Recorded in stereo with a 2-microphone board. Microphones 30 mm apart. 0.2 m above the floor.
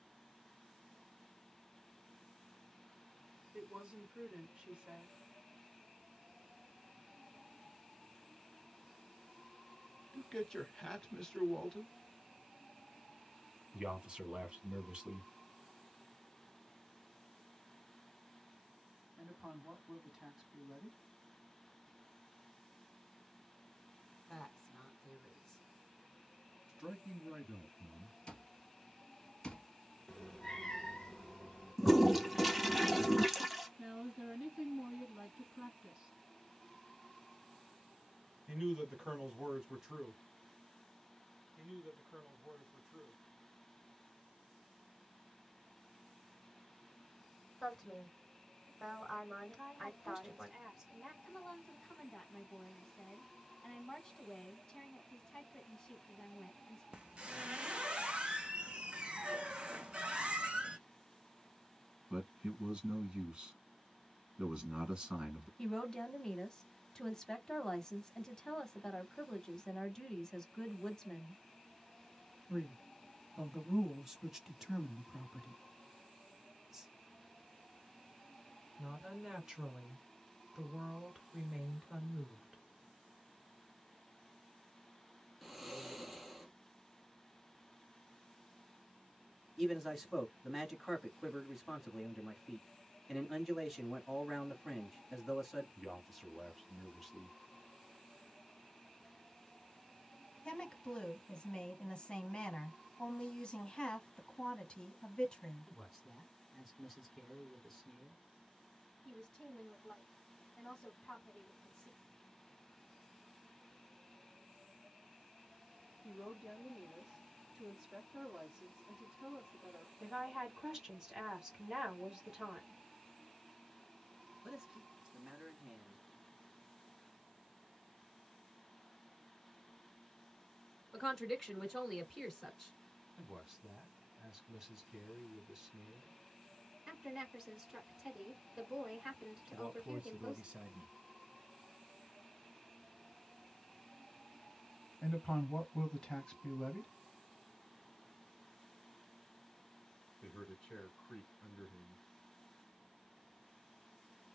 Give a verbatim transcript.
"It was imprudent," she said. "You get your hat, Mister Walton?" The officer laughed nervously. "And upon what will the tax be levied?" "That's not their reason." "Striking right out, Mum." "Now, is there anything more you'd like to practice?" He knew that the colonel's words were true. He knew that the colonel's words were true. "Love to me. Well, I mind I, I thought it was to ask. Matt, come along to the commandant, my boy," I said, and I marched away, tearing up his typewritten sheets as I went. And but it was no use. There was not a sign of it. He rode down to meet us, to inspect our license, and to tell us about our privileges and our duties as good woodsmen. Three of the rules which determine property. Not unnaturally, the world remained unmoved. Even as I spoke, the magic carpet quivered responsively under my feet, and an undulation went all round the fringe, as though a sudden... The officer laughed nervously. Chemic blue is made in the same manner, only using half the quantity of vitriol. "What's that?" asked Missus Carey with a sneer. He was tingling with life, and also top-heavy with conceit. He rode down to meet us, to inspect our license, and to tell us about our... If I had questions to ask, now was the time. Let us keep to the matter at hand. A contradiction which only appears such. "And what's that?" asked Missus Carey with a sneer. After Nackerson struck Teddy, the boy happened to overhear him boast beside me. "And upon what will the tax be levied?" They heard a chair creak under him.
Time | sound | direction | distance
3.5 | a woman speaking | 20° right (ahead or behind) | 1.5 m
10.1 | a man speaking | 20° left (ahead or behind) | 1.2 m
13.7 | a man speaking | 30° right (ahead or behind) | 1.6 m
19.2 | a man speaking | 15° right (ahead or behind) | 1.1 m
24.3 | a woman speaking | 10° left (ahead or behind) | 2 m
26.7 | a man speaking | 20° right (ahead or behind) | 2.5 m
28.3 | an alarm clock | 30° left (ahead or behind) | 1.5 m
30.1 | a cat meowing | 20° left (ahead or behind) | 1.3 m
31.8 | a toilet flushing | centre (ahead or behind) | 0.8 m
33.8 | a woman speaking | 25° right (ahead or behind) | 2 m
38.5 | a man speaking | 20° right (ahead or behind) | 1.3 m
41.6 | a man speaking | 20° right (ahead or behind) | 1.8 m
47.6 | a woman speaking | 5° left (ahead or behind) | 2 m
49.5 | a woman speaking | 20° right (ahead or behind) | 1.6 m
51.2 | a woman speaking | 20° left (ahead or behind) | 1.7 m
56.9 | a squeak | 35° right (ahead or behind) | 0.6 m
62.1 | a man speaking | 30° right (ahead or behind) | 1.8 m
65.6 | a woman speaking | 20° left (ahead or behind) | 1.0 m
72.5 | a man speaking | 15° right (ahead or behind) | 1.2 m
78.8 | a woman speaking | 15° right (ahead or behind) | 1.9 m
85.4 | snoring | 5° right (ahead or behind) | 1.1 m
89.6 | a man speaking | 5° right (ahead or behind) | 1.2 m
95.8 | a man speaking | centre (ahead or behind) | 1.0 m
100.5 | a woman speaking | 30° left (ahead or behind) | 1.3 m
105.7 | a man speaking | centre (ahead or behind) | 2.5 m
109.0 | a woman speaking | 15° left (ahead or behind) | 1.3 m
116.0 | a woman speaking | 10° right (ahead or behind) | 1.5 m
120.0 | a woman speaking | 20° right (ahead or behind) | 1.7 m
124.4 | a man speaking | 20° right (ahead or behind) | 2 m
130.9 | a woman speaking | 5° left (ahead or behind) | 1.9 m
133.2 | a man speaking | 15° right (ahead or behind) | 1.7 m
136.9 | a woman speaking | 5° right (ahead or behind) | 2 m
139.4 | a man speaking | 35° right (ahead or behind) | 1.5 m
145.0 | a man speaking | 25° left (ahead or behind) | 1.4 m
150.2 | a man speaking | 15° left (ahead or behind) | 1.5 m